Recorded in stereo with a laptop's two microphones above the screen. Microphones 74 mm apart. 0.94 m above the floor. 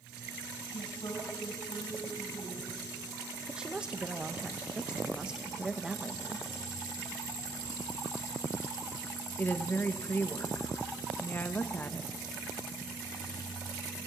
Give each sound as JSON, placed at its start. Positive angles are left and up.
{"t": 0.7, "sound": "a woman speaking", "side_deg": 75, "distance_m": 6.5}
{"t": 3.5, "sound": "a woman speaking", "side_deg": -10, "distance_m": 1.1}
{"t": 9.4, "sound": "a woman speaking", "side_deg": 25, "distance_m": 1.0}